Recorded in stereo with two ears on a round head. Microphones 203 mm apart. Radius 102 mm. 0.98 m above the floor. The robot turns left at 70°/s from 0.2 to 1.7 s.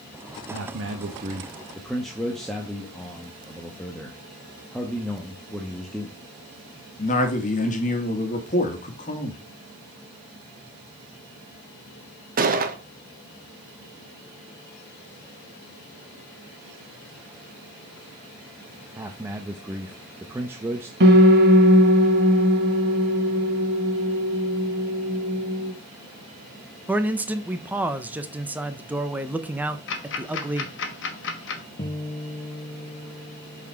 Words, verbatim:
Half mad with grief, the prince rode sadly on a little further, hardly knowing what he was doing. Neither the engineer nor the reporter could calm him. Half mad with grief, the prince rode... For an instant we paused just inside the doorway, looking out at the ugly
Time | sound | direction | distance
0.5 | a man speaking | 100° right | 1.0 m
7.0 | a man speaking | 35° left (ahead or behind) | 1.6 m
12.4 | a gunshot | 40° right (ahead or behind) | 0.9 m
19.0 | a man speaking | 10° right (ahead or behind) | 0.6 m
21.0 | a piano | 50° right (ahead or behind) | 1.4 m
26.9 | a man speaking | 10° right (ahead or behind) | 0.7 m
29.9 | ticking | 55° left (ahead or behind) | 1.2 m
31.8 | a guitar | 30° left (ahead or behind) | 1.3 m